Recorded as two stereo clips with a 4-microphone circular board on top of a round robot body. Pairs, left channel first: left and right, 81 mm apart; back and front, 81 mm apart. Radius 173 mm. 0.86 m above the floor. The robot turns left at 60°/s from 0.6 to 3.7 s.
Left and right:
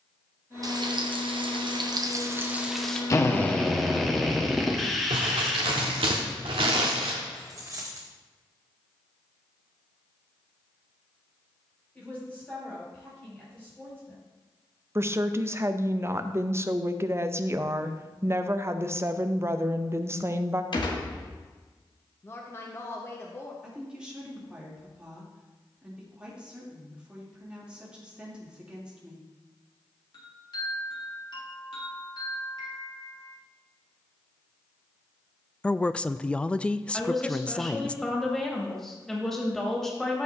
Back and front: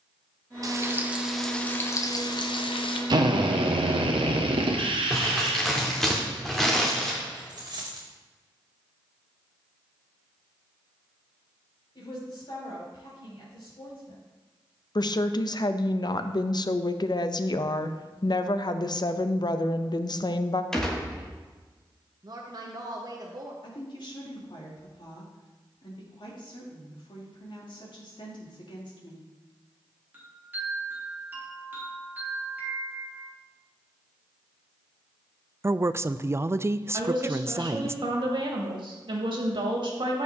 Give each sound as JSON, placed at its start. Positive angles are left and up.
{"t": 0.6, "sound": "frying", "azimuth_deg": -45, "distance_m": 1.1}
{"t": 3.1, "sound": "a drill", "azimuth_deg": 40, "distance_m": 1.1}
{"t": 5.1, "sound": "crumpling", "azimuth_deg": -95, "distance_m": 0.7}
{"t": 7.3, "sound": "a dropped coin", "azimuth_deg": -40, "distance_m": 1.0}
{"t": 11.9, "sound": "a woman speaking", "azimuth_deg": 165, "distance_m": 5.0}
{"t": 14.9, "sound": "a woman speaking", "azimuth_deg": -145, "distance_m": 0.7}
{"t": 20.7, "sound": "a gunshot", "azimuth_deg": 100, "distance_m": 2.5}
{"t": 22.2, "sound": "a woman speaking", "azimuth_deg": 35, "distance_m": 1.3}
{"t": 23.6, "sound": "a woman speaking", "azimuth_deg": -165, "distance_m": 3.0}
{"t": 30.1, "sound": "a chime", "azimuth_deg": 65, "distance_m": 3.0}
{"t": 35.6, "sound": "a woman speaking", "azimuth_deg": 25, "distance_m": 0.6}
{"t": 36.9, "sound": "a woman speaking", "azimuth_deg": 5, "distance_m": 2.5}